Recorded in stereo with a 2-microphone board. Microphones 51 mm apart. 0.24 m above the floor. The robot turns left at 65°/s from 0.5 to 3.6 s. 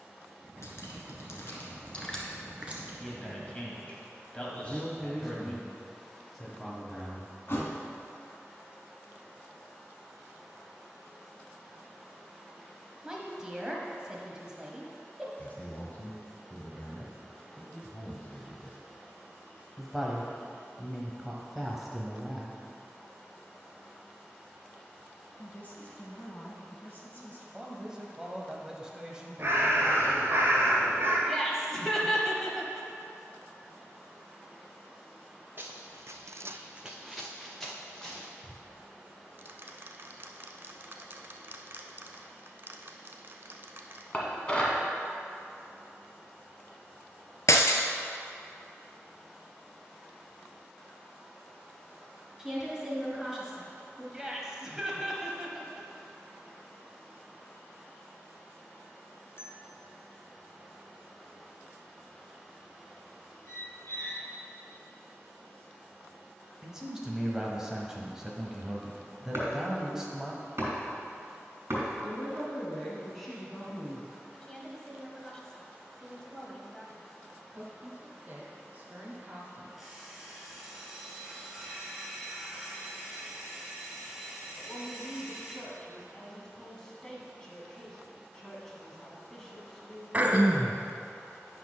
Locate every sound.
0.6 s dripping: 65° left (ahead or behind), 1.4 m; by 2.9 s 40° right (ahead or behind), 1.4 m
3.0 s a man speaking: 10° left (ahead or behind), 1.6 m; by 5.6 s 20° left (ahead or behind), 1.6 m
4.6 s a man speaking: centre (ahead or behind), 2.0 m
7.5 s a thud: 50° left (ahead or behind), 1.2 m
13.0 s a woman speaking: 15° right (ahead or behind), 1.2 m
15.4 s a man speaking: 35° left (ahead or behind), 1.9 m
19.8 s a woman speaking: 5° right (ahead or behind), 1.0 m
25.4 s a woman speaking: 30° left (ahead or behind), 2.0 m
27.5 s a man speaking: 15° right (ahead or behind), 1.0 m
29.4 s a bird: 50° right (ahead or behind), 2 m
31.3 s laughter: 5° left (ahead or behind), 0.9 m
35.6 s running footsteps: 45° right (ahead or behind), 1.3 m; by 38.3 s 10° left (ahead or behind), 2.5 m
38.4 s ticking: 45° right (ahead or behind), 0.7 m
44.1 s dishes clattering: 20° left (ahead or behind), 1.3 m
47.5 s breaking glass: 75° left (ahead or behind), 0.7 m
52.4 s a woman speaking: 10° right (ahead or behind), 2.5 m
54.1 s laughter: 10° right (ahead or behind), 1.2 m
59.4 s a bell: 55° left (ahead or behind), 0.9 m
63.5 s a squeak: 55° left (ahead or behind), 1.2 m
66.6 s a man speaking: 10° right (ahead or behind), 1.2 m
69.3 s chopping: 50° right (ahead or behind), 2.5 m
72.0 s a woman speaking: centre (ahead or behind), 2.0 m
74.4 s a woman speaking: 15° left (ahead or behind), 1.2 m
77.5 s a woman speaking: 30° right (ahead or behind), 1.5 m
79.8 s an alarm clock: 5° right (ahead or behind), 2.5 m
84.6 s a woman speaking: 10° left (ahead or behind), 1.5 m
90.1 s throat clearing: 35° right (ahead or behind), 0.7 m